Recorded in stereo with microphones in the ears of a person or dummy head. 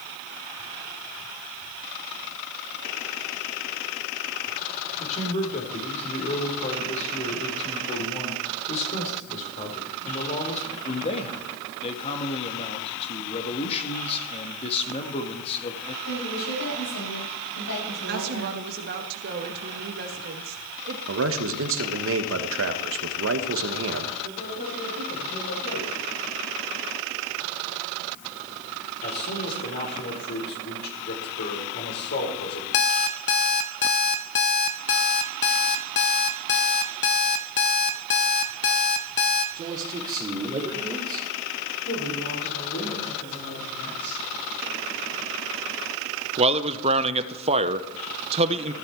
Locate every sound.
5.0 s a man speaking: 40° left (ahead or behind), 3.5 m
10.8 s a man speaking: 35° left (ahead or behind), 1.7 m
16.1 s a woman speaking: 85° left, 8.5 m
18.1 s a woman speaking: 50° right (ahead or behind), 2 m
21.1 s a man speaking: 65° right (ahead or behind), 1.2 m
24.2 s a man speaking: 50° left (ahead or behind), 6.5 m
29.0 s a man speaking: 60° left (ahead or behind), 4.5 m
32.7 s an alarm clock: 65° left (ahead or behind), 0.7 m
39.5 s a man speaking: 15° right (ahead or behind), 2.5 m
41.9 s a woman speaking: 45° left (ahead or behind), 4.5 m
46.4 s a man speaking: 30° right (ahead or behind), 0.6 m